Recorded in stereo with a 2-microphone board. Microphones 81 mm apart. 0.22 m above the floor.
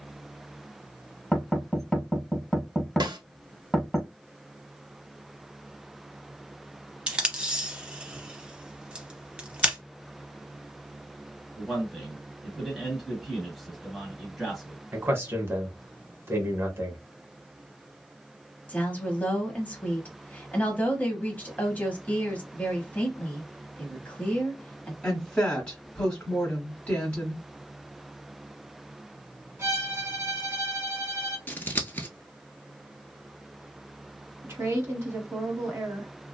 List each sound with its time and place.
1.3 s knocking: 5° left (ahead or behind), 0.9 m
3.0 s a snare drum: 60° right (ahead or behind), 0.6 m
7.1 s tape being pulled: 15° right (ahead or behind), 0.8 m
11.6 s a man speaking: centre (ahead or behind), 1.8 m
14.9 s a man speaking: 30° right (ahead or behind), 1.2 m
18.7 s a woman speaking: 20° left (ahead or behind), 1.2 m
25.0 s a woman speaking: 15° left (ahead or behind), 1.2 m
29.6 s a violin: 35° right (ahead or behind), 1.9 m
31.5 s scissors: 25° left (ahead or behind), 0.6 m
34.4 s a woman speaking: 35° right (ahead or behind), 1.1 m